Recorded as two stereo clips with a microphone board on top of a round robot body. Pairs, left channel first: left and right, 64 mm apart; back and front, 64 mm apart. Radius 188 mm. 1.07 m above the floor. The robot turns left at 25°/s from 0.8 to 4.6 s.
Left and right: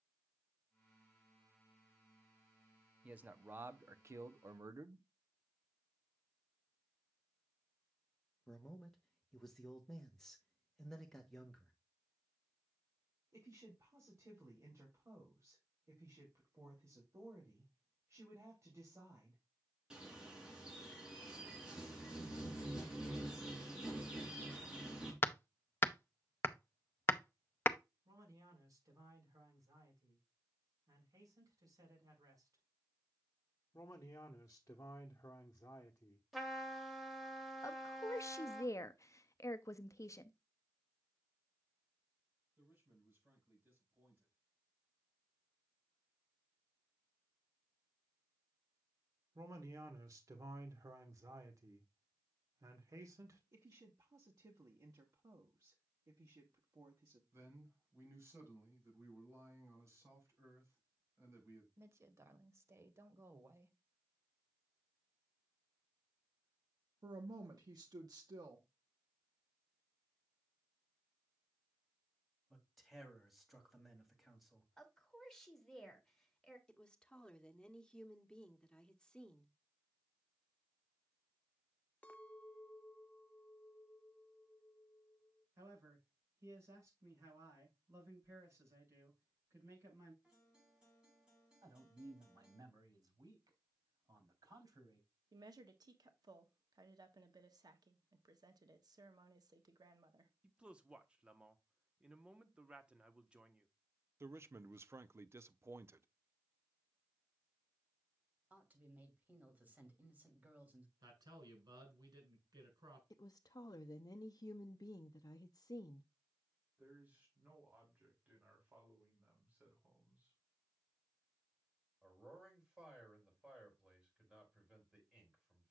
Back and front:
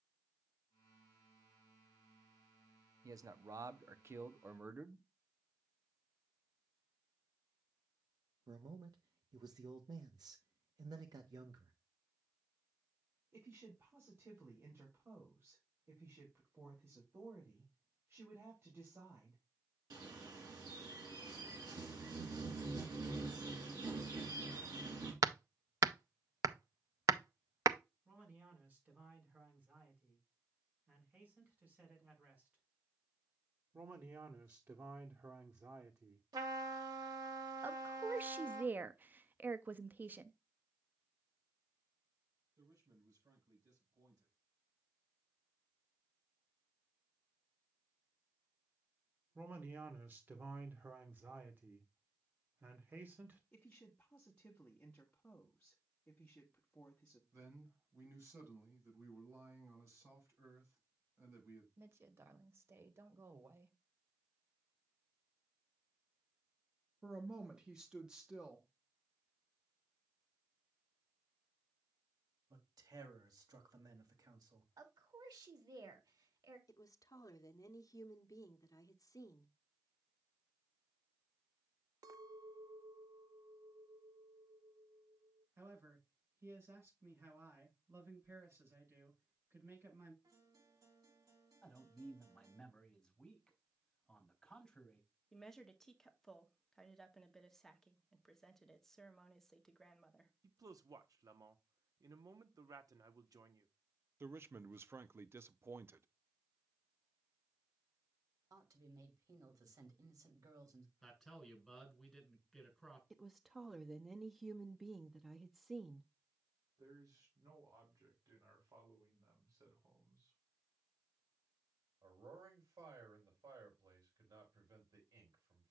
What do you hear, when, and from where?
3.0 s a man speaking: 20° right, 0.9 m; by 5.1 s 60° right, 0.9 m
8.5 s a man speaking: 5° left, 0.9 m
13.3 s a woman speaking: 50° right, 3 m
19.9 s a bird: 10° right, 3 m
25.2 s hammering: 35° left, 0.6 m
28.1 s a man speaking: 65° right, 5 m
33.7 s a man speaking: 45° left, 1.2 m
36.3 s a trumpet: straight ahead, 1.8 m
37.6 s a woman speaking: 60° left, 0.7 m
42.6 s a man speaking: 35° right, 5 m
49.4 s a man speaking: 60° right, 1.6 m
53.5 s a woman speaking: 110° right, 1.2 m
57.3 s a man speaking: 45° right, 4 m
61.8 s a woman speaking: 45° right, 1.7 m
67.0 s a woman speaking: 80° right, 1.1 m
72.5 s a man speaking: straight ahead, 2.5 m
74.8 s a woman speaking: 10° left, 2 m
76.7 s a woman speaking: 165° left, 1.1 m
82.0 s a clink: 25° left, 0.6 m
85.6 s a man speaking: 45° right, 6 m
90.2 s a guitar: 15° right, 4.5 m
91.6 s a man speaking: 95° right, 3 m
95.3 s a woman speaking: 95° right, 1.2 m
100.4 s a man speaking: 15° right, 1.0 m
104.2 s a man speaking: 45° right, 0.7 m
108.5 s a woman speaking: 25° right, 2.5 m
111.0 s a man speaking: 90° right, 5.5 m
113.1 s a woman speaking: 85° left, 0.6 m
116.8 s a man speaking: 25° right, 3.5 m
122.0 s a man speaking: 10° right, 5 m